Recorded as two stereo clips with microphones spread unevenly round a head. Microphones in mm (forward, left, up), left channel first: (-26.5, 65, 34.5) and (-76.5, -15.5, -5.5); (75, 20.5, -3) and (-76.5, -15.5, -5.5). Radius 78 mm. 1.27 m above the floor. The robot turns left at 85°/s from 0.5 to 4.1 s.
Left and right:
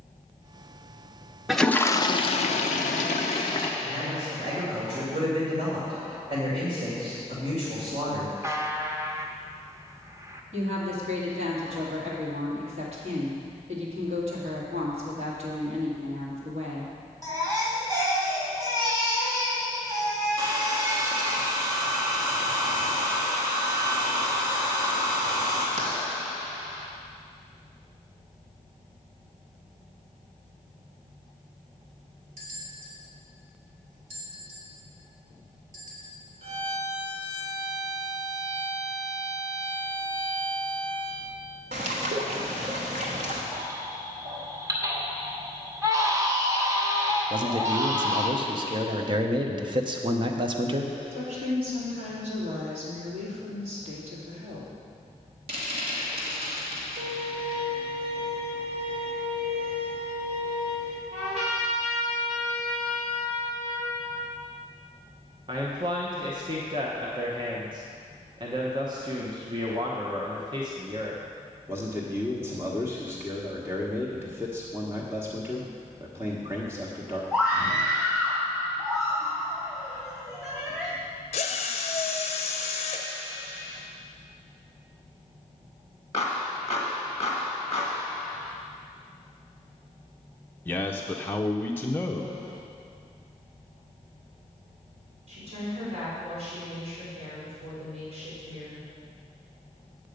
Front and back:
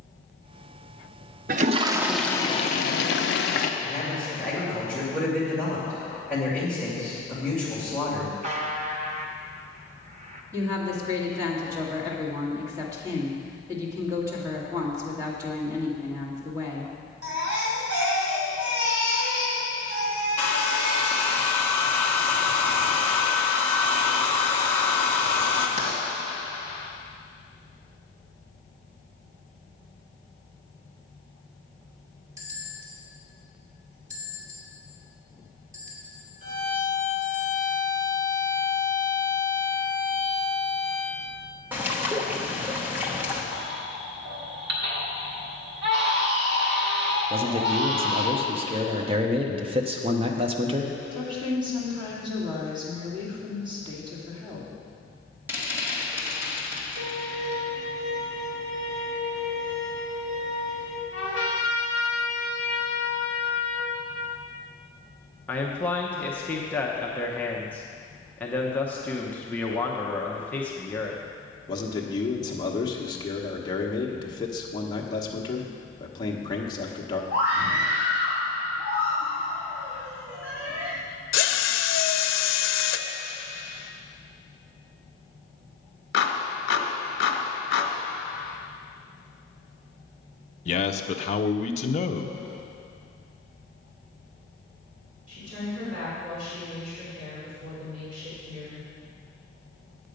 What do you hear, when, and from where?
1.5 s a toilet flushing: 160° left, 0.7 m; by 3.7 s 25° right, 0.7 m
3.8 s a man speaking: 65° right, 2.5 m; by 8.3 s 90° right, 2.5 m
8.4 s a buzzer: 165° left, 0.9 m
10.5 s a woman speaking: 95° right, 2 m
17.2 s a baby crying: 175° right, 4 m
20.4 s a hair dryer: 65° right, 1.3 m
25.8 s writing: 125° right, 2.5 m
32.4 s a bell: 95° right, 2.5 m
36.4 s a violin: 125° right, 2.5 m
41.7 s a bird: 90° right, 1.1 m
43.5 s a baby crying: 175° left, 1.7 m
47.3 s a man speaking: 110° right, 0.8 m
51.1 s a woman speaking: 105° right, 3 m
55.5 s a rattle: 90° right, 1.8 m
57.0 s a violin: 150° right, 1.9 m
61.1 s a trumpet: 120° right, 3.5 m
65.5 s a man speaking: 65° right, 0.8 m
71.7 s a man speaking: 50° right, 1.2 m
77.3 s a scream: 160° left, 2 m
81.3 s a drill: 5° left, 0.6 m
86.1 s a clap: 10° right, 1.4 m
90.7 s a man speaking: 30° right, 0.6 m
95.3 s a woman speaking: 125° right, 4 m